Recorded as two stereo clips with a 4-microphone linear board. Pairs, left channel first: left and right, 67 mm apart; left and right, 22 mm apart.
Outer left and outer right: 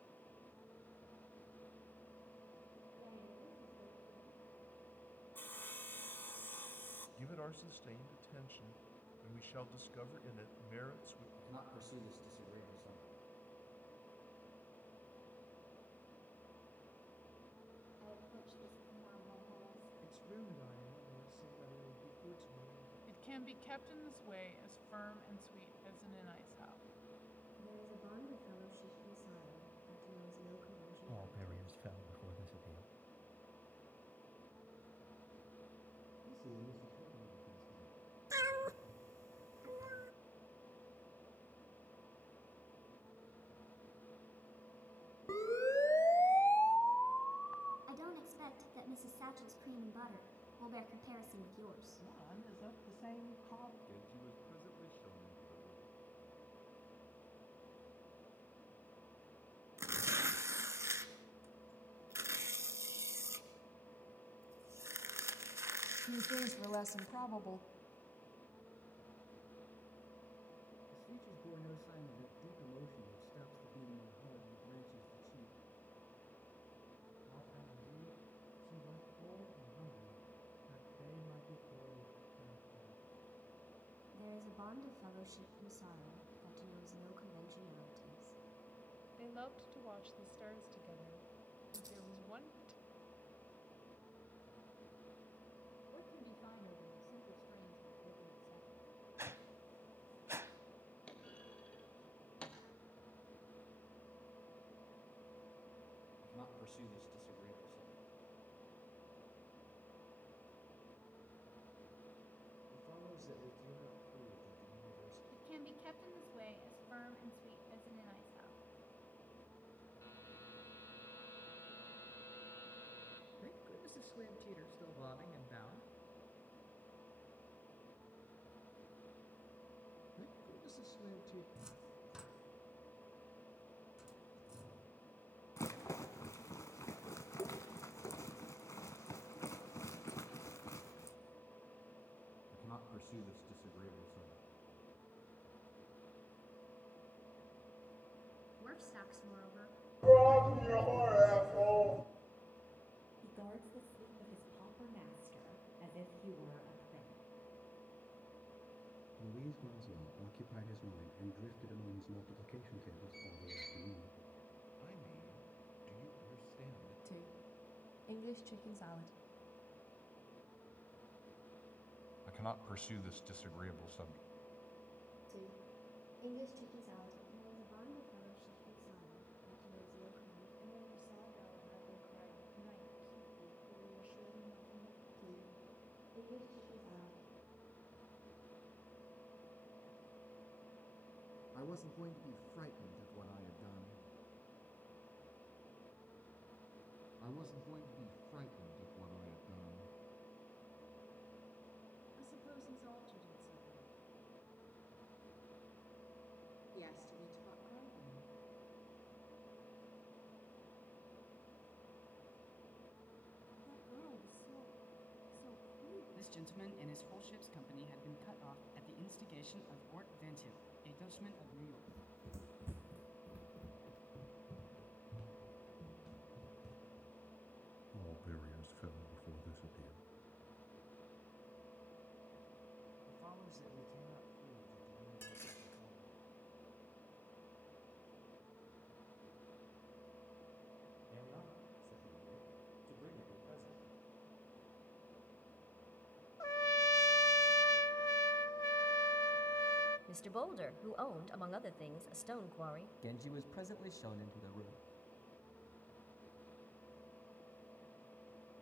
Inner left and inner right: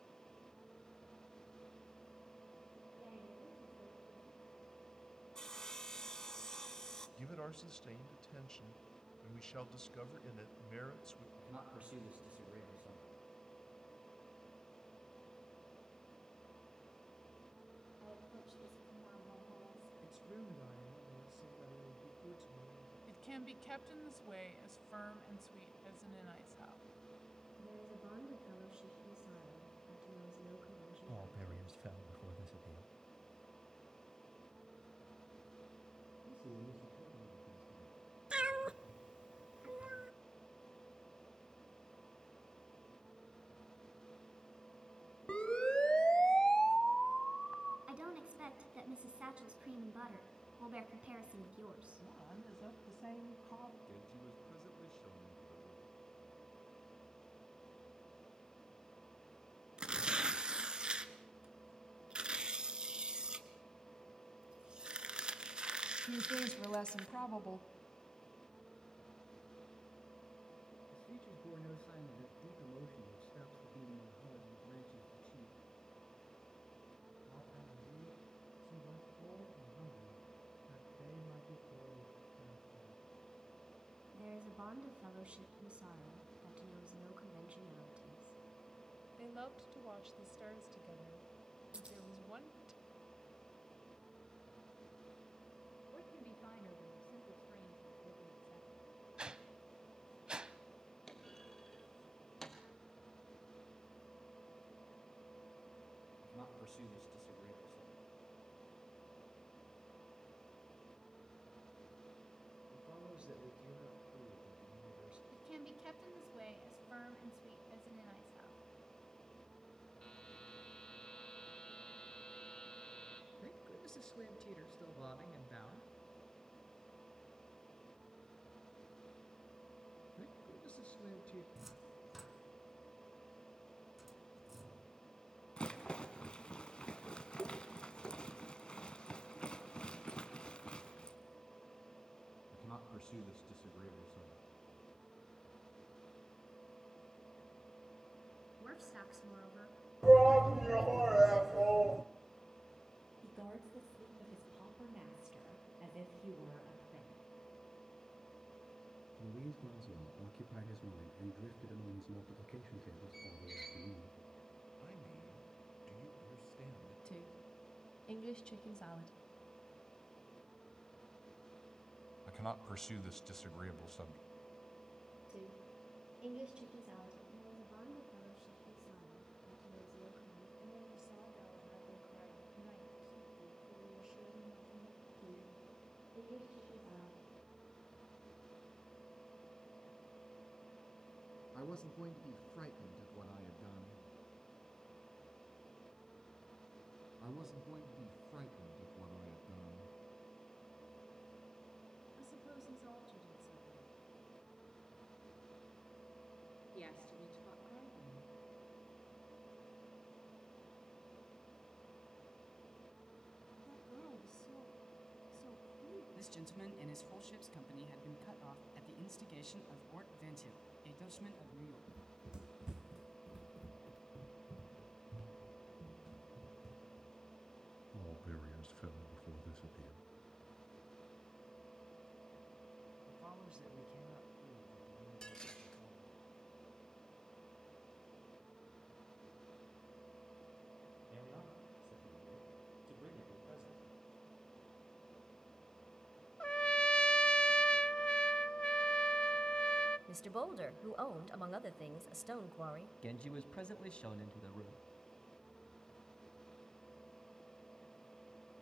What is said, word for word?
Give it our sustained attention, and we shall discover in it merits which we cannot pursue this disagreement. So. I approach this command. It's true, Diana, somebody will be good to me. It can be kept in this way as firm and sweet as in an ice house. There is a bond of fellowship and silence that feels no coercion. All barriers fell before this appeal. I don't expect that Missus Satchel's cream and butter will bear comparison with yours. One is of the same cottage. Genji was presently shown into the room. Few things were less improbable. The features bore no sign of that deep emotion which stops the beating of the heart and branches the cheek. Not indeed, she was full and hungry, that they might be clothed and fed. There is a bond of fellowship and sorrow that knows no conventionalities. They loved to watch the stars together, but there was one t- Fine over the simple frames of living itself. Not pursue this disagreement. It follows that we cannot prove that the universe. It can be kept in this way as firm and sweet as in an ice house. Thank goodness the swim teeter's still bobbing and bowing. This is swim teeter. I cannot pursue this disagreeable subject. Worf stocks, moreover. Drop your heart, asshole! He guards the sleep of his pauper master as if he were a prince. Louise Boswell occupied his mind and drifted among his multiplication tables all the afternoon. I mean, do you understand the two? English chicken salad. I cannot pursue this disagreeable subject. Two. English chicken salad. There was a bond of fellowship and sorrow that knows no command. And when we saw Galahad and cried, night, we were surely nothing but food. English chicken salad. I wasn't going to be frightened at what I had done. I wasn't going to be frightened at what I had done. I suppose he's altered in some way. He asked me to talk crime. That girl was so, so cool. This gentleman and his whole ship's company had been cut off at the instigation of Ort Venthill, a Dutchman of New York. All barriers fell before this appeal. It follows that we cannot prove that the universe is whole. And not, to bring it to present. Mister Boulder, who owned, among other things, a stone quarry. Genji was presently shown into the room.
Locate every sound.
3.0 s a woman speaking: 65° right (ahead or behind), 10 m
5.3 s sawing: 30° left (ahead or behind), 1.4 m
7.2 s a man speaking: 30° left (ahead or behind), 1.1 m
11.4 s a man speaking: 70° right (ahead or behind), 8 m
18.0 s a woman speaking: 10° right (ahead or behind), 9.5 m
20.0 s a woman speaking: 15° right (ahead or behind), 3.5 m
23.1 s a woman speaking: 15° left (ahead or behind), 1.2 m
27.6 s a woman speaking: 40° right (ahead or behind), 3.5 m
31.1 s a man speaking: 25° right (ahead or behind), 0.9 m
36.3 s a man speaking: 55° right (ahead or behind), 5.5 m
38.3 s a cat meowing: 50° right (ahead or behind), 0.5 m
45.3 s a siren: 55° left (ahead or behind), 2 m; by 47.8 s centre (ahead or behind), 2 m
47.9 s a woman speaking: 60° right (ahead or behind), 3.5 m
52.0 s a woman speaking: 10° left (ahead or behind), 1.6 m
53.9 s a man speaking: 20° left (ahead or behind), 2.5 m
59.8 s tearing paper: 45° right (ahead or behind), 1.5 m
66.1 s a woman speaking: 50° left (ahead or behind), 1.6 m
70.9 s a man speaking: 55° left (ahead or behind), 3 m
77.3 s a man speaking: 30° right (ahead or behind), 4 m
84.1 s a woman speaking: 60° right (ahead or behind), 2.5 m
89.2 s a woman speaking: 20° right (ahead or behind), 1.1 m
91.7 s scissors: 60° right (ahead or behind), 7.5 m
95.9 s a woman speaking: 75° left (ahead or behind), 4 m
99.2 s a whoosh: 40° right (ahead or behind), 1.0 m
101.1 s a clunk: 15° left (ahead or behind), 2.5 m
106.2 s a man speaking: 5° left (ahead or behind), 5.5 m
112.7 s a man speaking: 50° right (ahead or behind), 4.5 m
115.3 s a woman speaking: 25° right (ahead or behind), 1.2 m
120.0 s a buzzer: 40° left (ahead or behind), 3 m
123.4 s a man speaking: 25° left (ahead or behind), 3.5 m
130.2 s a man speaking: 60° left (ahead or behind), 3.5 m
131.6 s a cupboard door: 10° right (ahead or behind), 2.5 m
135.6 s a rattle: 45° left (ahead or behind), 2.5 m
142.5 s a man speaking: 30° left (ahead or behind), 2.5 m
148.6 s a woman speaking: 10° right (ahead or behind), 4.5 m
150.0 s a shout: 10° right (ahead or behind), 0.9 m
153.2 s a woman speaking: 25° right (ahead or behind), 6.5 m
159.2 s a man speaking: 5° left (ahead or behind), 4 m
163.1 s a squeak: centre (ahead or behind), 2.5 m
164.8 s a man speaking: 15° left (ahead or behind), 5 m
167.1 s a woman speaking: 40° left (ahead or behind), 1.4 m
172.3 s a man speaking: 20° left (ahead or behind), 1.5 m
175.3 s a woman speaking: 50° right (ahead or behind), 7.5 m
177.3 s a woman speaking: 25° right (ahead or behind), 3 m
180.6 s a woman speaking: 20° right (ahead or behind), 4.5 m
185.2 s a woman speaking: 50° right (ahead or behind), 9.5 m
191.5 s a man speaking: 45° left (ahead or behind), 3 m
197.2 s a man speaking: 15° right (ahead or behind), 2.5 m
202.2 s a woman speaking: 10° right (ahead or behind), 4 m
206.7 s a woman speaking: 55° left (ahead or behind), 4.5 m
213.6 s a woman speaking: 25° left (ahead or behind), 3 m
216.2 s a man speaking: 20° left (ahead or behind), 2.0 m
221.9 s running footsteps: 60° right (ahead or behind), 0.7 m; by 227.1 s 5° right (ahead or behind), 4 m
227.9 s a man speaking: 35° left (ahead or behind), 3 m
233.1 s a man speaking: 50° right (ahead or behind), 2.5 m
235.2 s dishes clattering: 35° left (ahead or behind), 3 m
241.1 s a man speaking: 35° right (ahead or behind), 7 m
246.4 s a trumpet: 55° left (ahead or behind), 0.5 m
250.1 s a woman speaking: 5° left (ahead or behind), 1.0 m
253.0 s a man speaking: 55° left (ahead or behind), 1.6 m